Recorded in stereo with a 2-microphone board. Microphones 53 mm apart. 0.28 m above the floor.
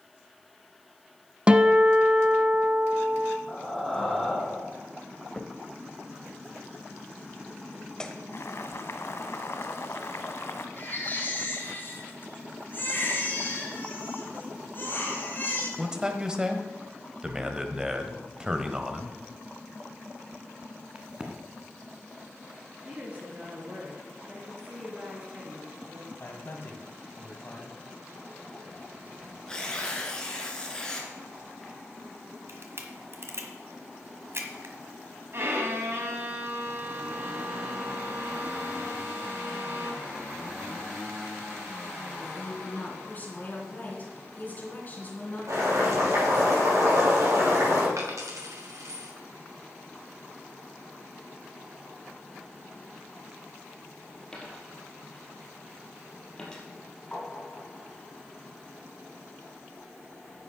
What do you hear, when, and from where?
1.5 s a guitar: 20° right (ahead or behind), 0.6 m
3.5 s breathing: centre (ahead or behind), 1.4 m
5.3 s a crack: 15° left (ahead or behind), 0.9 m
8.3 s boiling: 55° left (ahead or behind), 0.8 m
10.8 s a baby crying: 40° left (ahead or behind), 2.5 m
15.8 s a man speaking: 15° right (ahead or behind), 1.0 m
20.9 s a crack: 20° right (ahead or behind), 1.6 m
22.9 s a woman speaking: 30° right (ahead or behind), 3.5 m
26.2 s a man speaking: 45° left (ahead or behind), 1.6 m
29.5 s tearing paper: 15° left (ahead or behind), 2.5 m
32.5 s a camera shutter: 55° right (ahead or behind), 1.3 m
35.3 s a violin: 50° right (ahead or behind), 2 m
42.2 s a woman speaking: 30° left (ahead or behind), 3.5 m
45.5 s boiling: 70° right (ahead or behind), 5 m
48.0 s a dropped coin: 75° right (ahead or behind), 3 m
54.3 s a dropped coin: 15° left (ahead or behind), 3 m
57.1 s tapping: 15° left (ahead or behind), 2.5 m